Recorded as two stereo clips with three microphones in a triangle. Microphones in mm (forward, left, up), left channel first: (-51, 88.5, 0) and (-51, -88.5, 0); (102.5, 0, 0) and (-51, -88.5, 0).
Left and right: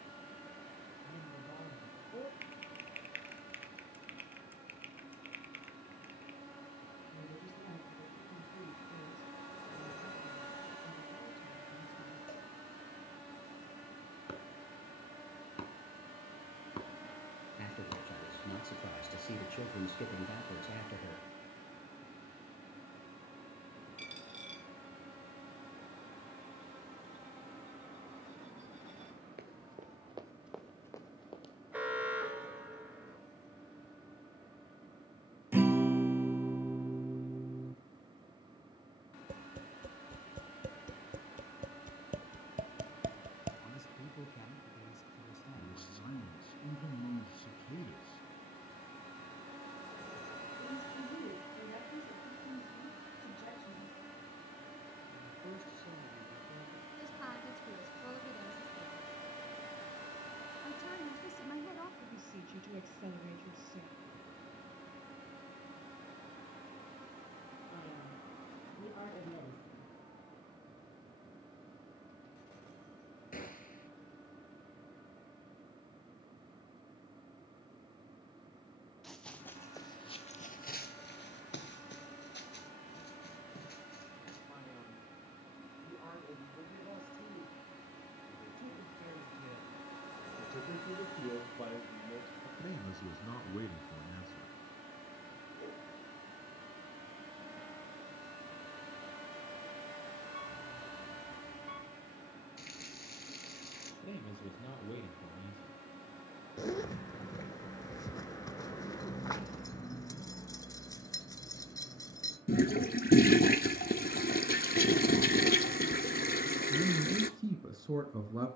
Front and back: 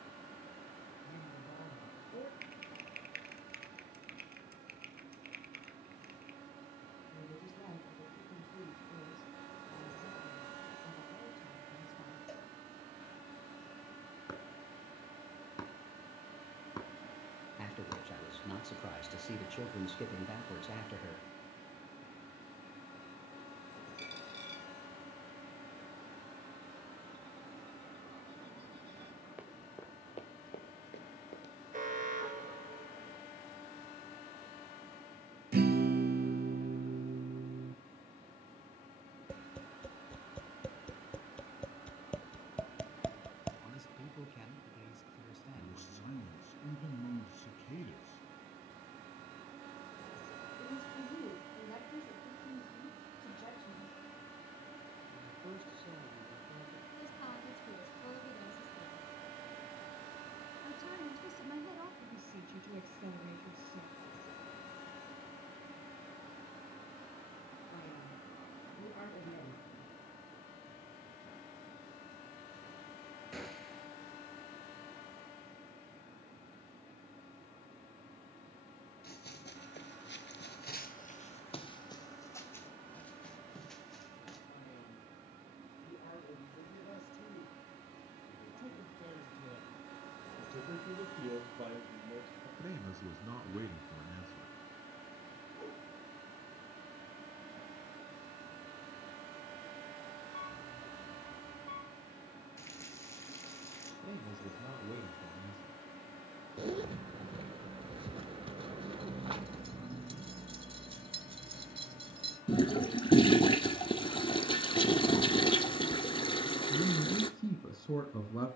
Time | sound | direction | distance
1.1 | a man speaking | 35° left | 3.5 m
2.4 | typing on a keyboard | 170° right | 1.5 m
7.1 | a woman speaking | 100° left | 6 m
12.3 | a cowbell | 115° left | 2.5 m
14.3 | chopping | 75° left | 1.8 m
17.6 | a man speaking | 120° left | 3 m
24.0 | a dropped coin | 135° right | 2.5 m
29.4 | running footsteps | 70° right | 1.6 m
31.7 | an alarm | 170° right | 2.5 m
35.5 | a guitar | 170° right | 0.5 m
39.3 | tapping | 55° right | 1.0 m
43.6 | a man speaking | 120° left | 1.1 m
45.5 | a man speaking | 50° left | 1.7 m
50.6 | a woman speaking | 95° left | 5.5 m
55.1 | a man speaking | 95° right | 2 m
57.0 | a woman speaking | 5° left | 1.6 m
60.6 | a woman speaking | 155° left | 1.3 m
62.0 | a woman speaking | 130° right | 3 m
67.7 | a man speaking | 35° left | 3.5 m
73.3 | a gunshot | 120° left | 1.6 m
79.0 | running footsteps | straight ahead | 2.5 m
84.5 | a man speaking | straight ahead | 8.5 m
86.6 | a man speaking | 5° left | 8.5 m
88.5 | a man speaking | 95° right | 4 m
90.4 | a man speaking | 155° left | 6.5 m
92.6 | a man speaking | 150° left | 1.3 m
95.5 | a whoosh | 100° left | 6.5 m
100.3 | a camera shutter | 80° left | 8 m
102.6 | a running tap | 105° left | 1.6 m
104.0 | a man speaking | 145° left | 3 m
106.6 | a zipper | 160° left | 0.9 m
112.5 | a toilet flushing | 85° left | 0.7 m
116.7 | a man speaking | 30° right | 1.9 m